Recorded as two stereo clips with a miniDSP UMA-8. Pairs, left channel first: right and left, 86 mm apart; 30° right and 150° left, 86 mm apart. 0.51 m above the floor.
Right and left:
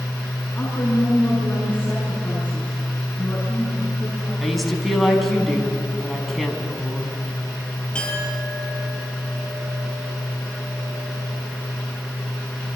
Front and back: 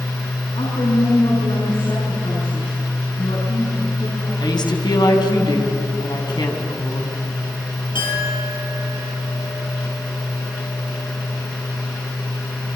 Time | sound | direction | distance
0.6 | a woman speaking | 25° right | 6.5 m
4.4 | a woman speaking | straight ahead | 4.5 m
8.0 | a clink | 10° right | 7 m